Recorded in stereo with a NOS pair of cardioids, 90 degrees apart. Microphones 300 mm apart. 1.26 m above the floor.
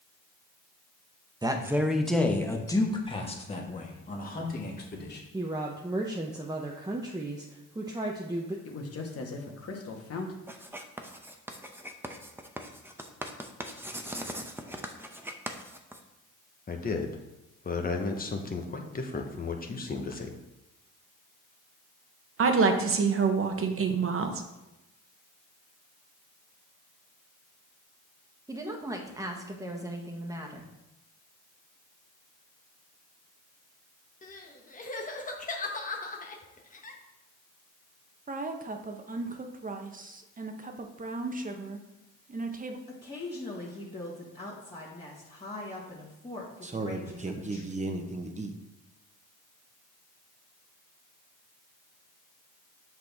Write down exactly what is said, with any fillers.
That very day, a duke passed that way on a hunting expedition. He robbed merchants of other countries who tried to do... It was just as if a crystal fountain... I did, but I meant something quite different from what you seem to think. I'd like to see her walking eight miles. He did not like to ask if there was anything the matter. Fry a cup of uncooked rice and a cup of brown sugar in a table. Occasionally he builds an outside nest high up in a fort. Sorry, I can't give you anything to eat.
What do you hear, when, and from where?
1.4 s a man speaking: 15° right, 1.2 m; by 5.2 s 35° left, 2.5 m
5.3 s a woman speaking: 15° right, 0.9 m
8.7 s a man speaking: 50° left, 1.9 m
10.5 s writing: 5° right, 0.8 m
16.7 s a man speaking: 30° left, 1.3 m
22.4 s a woman speaking: 45° right, 1.2 m
28.5 s a woman speaking: 10° right, 1.5 m
34.2 s crying: 25° left, 1.2 m
38.3 s a woman speaking: 25° right, 1.0 m
42.9 s a woman speaking: 20° left, 2 m
46.6 s a man speaking: 25° right, 1.2 m